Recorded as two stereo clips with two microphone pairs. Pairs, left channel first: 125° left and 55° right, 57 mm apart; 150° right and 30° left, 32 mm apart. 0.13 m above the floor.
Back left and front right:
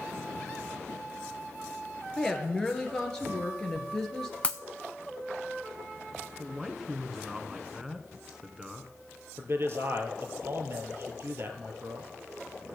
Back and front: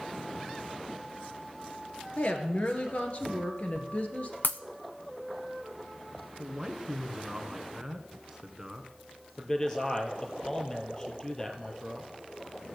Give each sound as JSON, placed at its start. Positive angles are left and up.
{"t": 2.2, "sound": "a woman speaking", "azimuth_deg": -155, "distance_m": 2.5}
{"t": 4.4, "sound": "breaking glass", "azimuth_deg": -160, "distance_m": 0.6}
{"t": 6.4, "sound": "a man speaking", "azimuth_deg": 5, "distance_m": 1.3}
{"t": 9.4, "sound": "a man speaking", "azimuth_deg": -85, "distance_m": 2.5}